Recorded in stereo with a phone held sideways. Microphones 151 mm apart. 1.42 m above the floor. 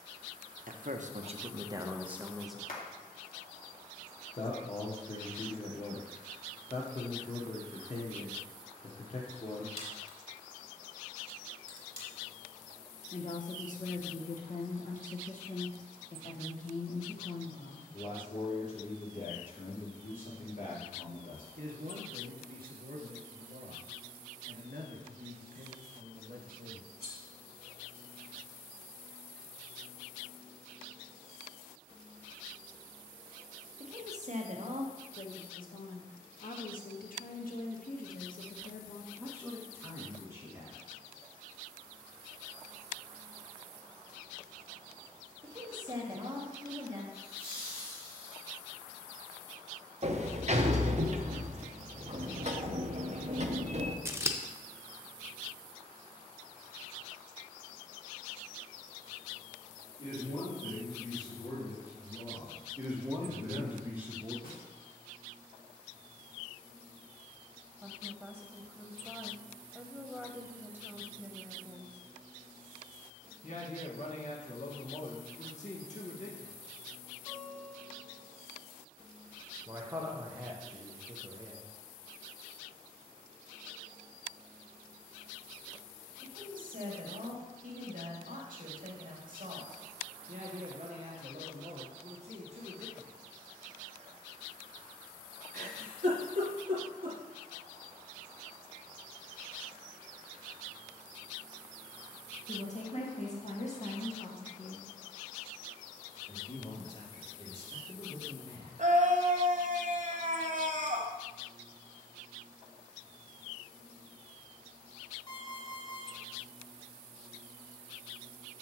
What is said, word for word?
At first, when she put me down on the stone laser. Stop all strange at once. Stop the disorder containment and protect one. And also be swear to be defend unto the Christian if ever came into Cornwall. The last warriors that leave the dead turn and do something bad upon the vessel. It is one thing to be subordinate to the law, and another to be dependent on the legislature. It may be said that all Braywick was gone, obviously, to try and join the fugitives of the Terrebonne. What sort of time would she have? It may be said that all three of them. It is one thing to be subordinate to the law. It is one thing to be subordinate. After a bicycle cruise by, everyone arrived into the town with many animals. The idea of running after a locomotive would seem too ridiculous. Well, I caught up my hat and took her head. It was said that all even the archers taken out the sword. The idea of running after a locomotive would seem too ridiculous. He will take my place upon her side and talk to you. A few moments after, a respectable looking man.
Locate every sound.
0.7 s a man speaking: 70° right (ahead or behind), 0.8 m; by 2.6 s centre (ahead or behind), 1.2 m
2.7 s a clap: 70° left (ahead or behind), 1.9 m
4.4 s a man speaking: 45° left (ahead or behind), 1.0 m
9.8 s a crack: 45° left (ahead or behind), 3.5 m
13.1 s a woman speaking: 60° left (ahead or behind), 1.3 m
17.9 s a man speaking: 60° left (ahead or behind), 3.5 m
21.6 s a man speaking: 80° right, 2.0 m
27.0 s cutlery clinking: 40° left (ahead or behind), 2.5 m
33.8 s a woman speaking: 50° right (ahead or behind), 1.1 m
35.1 s a woman speaking: 70° left (ahead or behind), 1.3 m
39.1 s a man speaking: 20° right (ahead or behind), 2 m
45.4 s a woman speaking: 30° right (ahead or behind), 2 m
47.1 s laughter: 55° left (ahead or behind), 3.5 m
50.0 s a sliding door: 50° right (ahead or behind), 0.7 m
54.0 s scissors: 20° right (ahead or behind), 0.7 m
60.0 s a man speaking: 40° left (ahead or behind), 3.5 m
62.8 s a man speaking: 15° right (ahead or behind), 2 m
64.4 s a snare drum: 80° left, 1.9 m
67.8 s a woman speaking: centre (ahead or behind), 0.8 m
73.4 s a man speaking: 55° left (ahead or behind), 1.8 m
77.3 s a guitar: 25° left (ahead or behind), 1.4 m
79.7 s a man speaking: 20° right (ahead or behind), 0.9 m
86.2 s a woman speaking: 65° right (ahead or behind), 2.5 m
90.3 s a man speaking: 50° right (ahead or behind), 1.2 m
95.5 s a giggle: 75° right (ahead or behind), 3 m
102.5 s a woman speaking: 50° left (ahead or behind), 1.8 m
106.3 s a man speaking: 40° left (ahead or behind), 2.5 m
108.8 s a scream: 55° right (ahead or behind), 0.6 m
115.3 s an alarm clock: 30° left (ahead or behind), 2 m